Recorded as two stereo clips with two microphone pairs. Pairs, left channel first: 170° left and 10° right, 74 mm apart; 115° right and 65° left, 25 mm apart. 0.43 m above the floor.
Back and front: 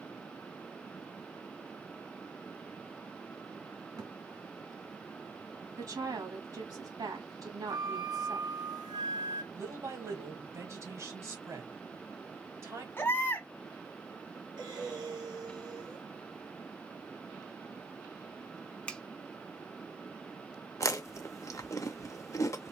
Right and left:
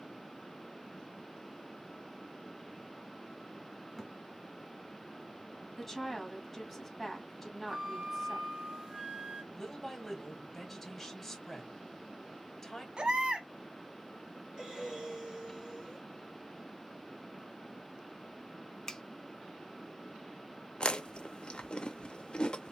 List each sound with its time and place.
4.0 s a thud: 30° right, 2.5 m
5.8 s a woman speaking: 30° right, 2 m
7.7 s a flute: 5° left, 1.4 m
9.5 s a woman speaking: 35° right, 2 m
13.0 s a baby crying: 110° left, 0.8 m
14.6 s breathing: 5° left, 2 m
18.9 s a finger snap: 150° right, 0.6 m
20.8 s chewing: 165° right, 0.6 m